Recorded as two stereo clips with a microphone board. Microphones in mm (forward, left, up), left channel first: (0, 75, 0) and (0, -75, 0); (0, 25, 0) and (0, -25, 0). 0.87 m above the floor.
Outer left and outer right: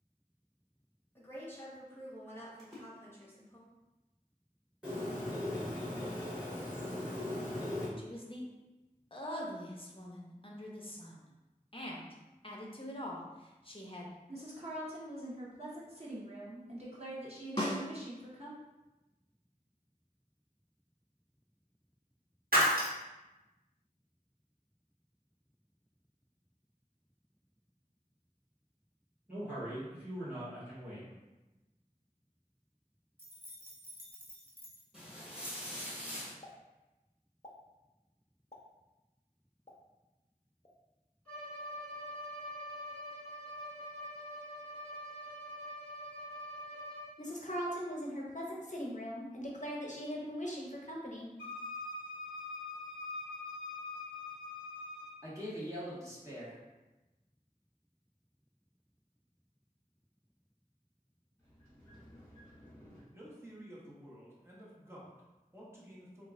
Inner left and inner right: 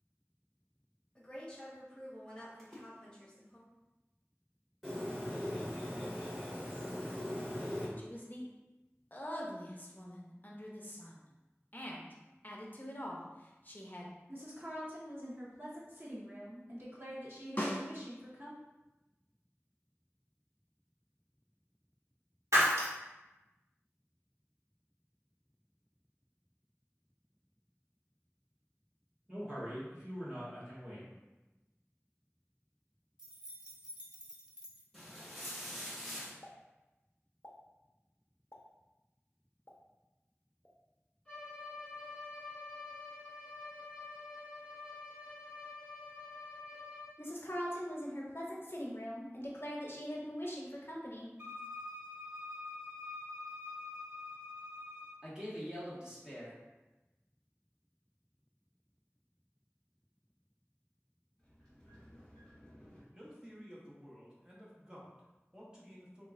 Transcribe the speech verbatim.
A great shout of approval went up from cowpunchers and home. She was the ugliest woman under the sun. And, added to it all, she had... Missus Carleton was in her pleasant sitting room and declared that she had been wishing for company. No hurry. If you were not, I can wait. Missus Carleton was in her pleasant sitting room and declared that she had been wishing for company. I gave a yell of despair. No theory of the world and of God ought to gain authority.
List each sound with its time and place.
1.1 s a woman speaking: 15° left (ahead or behind), 1.1 m
2.6 s a splash: centre (ahead or behind), 1.1 m
4.8 s a bird: 5° right (ahead or behind), 1.7 m
8.0 s a woman speaking: 35° left (ahead or behind), 0.6 m
14.3 s a woman speaking: 45° right (ahead or behind), 0.8 m
17.6 s a snare drum: 35° left (ahead or behind), 1.0 m
22.5 s breaking glass: 80° right, 1.2 m
29.3 s a man speaking: 10° right (ahead or behind), 2.0 m
33.2 s keys jangling: 15° right (ahead or behind), 0.6 m
34.9 s footsteps: 5° right (ahead or behind), 1.6 m; by 36.3 s 10° right (ahead or behind), 1.1 m
36.4 s a pop: 45° left (ahead or behind), 0.6 m
41.2 s a violin: 10° left (ahead or behind), 1.8 m
47.2 s a woman speaking: 55° left (ahead or behind), 0.7 m
51.4 s a violin: 65° right (ahead or behind), 1.4 m
55.2 s a man speaking: 20° right (ahead or behind), 1.2 m
61.4 s a sliding door: 10° left (ahead or behind), 1.7 m
63.1 s a man speaking: 15° right (ahead or behind), 1.0 m